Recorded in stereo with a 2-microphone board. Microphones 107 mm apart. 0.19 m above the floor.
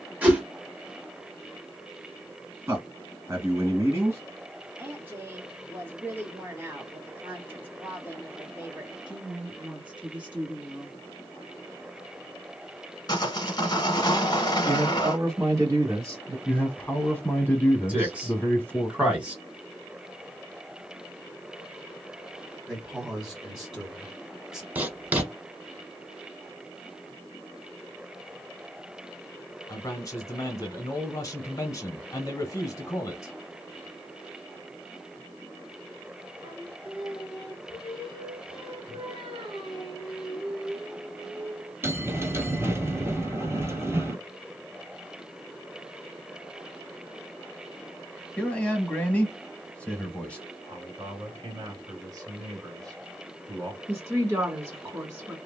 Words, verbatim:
Huh. Have you any meetings? Aunt Jane was really worn out with the constant squabbling with her favorite. Jane went once to the studio. You have power of mind to do this. You have power of mind to do this. Six. The very full Christ. They paused and stood. Our branches demanded an all-Russian convention, and they refused to call it. Here I am, Granny, said her voice. Ali Baba came after with some neighbors, who all his three daughters, of course, were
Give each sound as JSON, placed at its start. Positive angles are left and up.
{"t": 0.2, "sound": "a whoosh", "side_deg": -15, "distance_m": 1.3}
{"t": 2.7, "sound": "a man speaking", "side_deg": -25, "distance_m": 2.0}
{"t": 4.8, "sound": "a woman speaking", "side_deg": -20, "distance_m": 1.2}
{"t": 9.1, "sound": "a woman speaking", "side_deg": -15, "distance_m": 1.9}
{"t": 13.1, "sound": "sawing", "side_deg": 40, "distance_m": 0.8}
{"t": 14.7, "sound": "a man speaking", "side_deg": -30, "distance_m": 1.3}
{"t": 16.4, "sound": "a man speaking", "side_deg": 15, "distance_m": 1.3}
{"t": 17.9, "sound": "a man speaking", "side_deg": -10, "distance_m": 1.2}
{"t": 22.7, "sound": "a man speaking", "side_deg": -5, "distance_m": 1.0}
{"t": 24.8, "sound": "writing", "side_deg": -15, "distance_m": 1.0}
{"t": 29.7, "sound": "a man speaking", "side_deg": 30, "distance_m": 1.3}
{"t": 36.4, "sound": "singing", "side_deg": -55, "distance_m": 1.9}
{"t": 41.8, "sound": "a bell", "side_deg": -25, "distance_m": 0.9}
{"t": 48.4, "sound": "a man speaking", "side_deg": 10, "distance_m": 1.0}
{"t": 50.7, "sound": "a man speaking", "side_deg": -35, "distance_m": 2.0}
{"t": 53.9, "sound": "a woman speaking", "side_deg": -25, "distance_m": 1.7}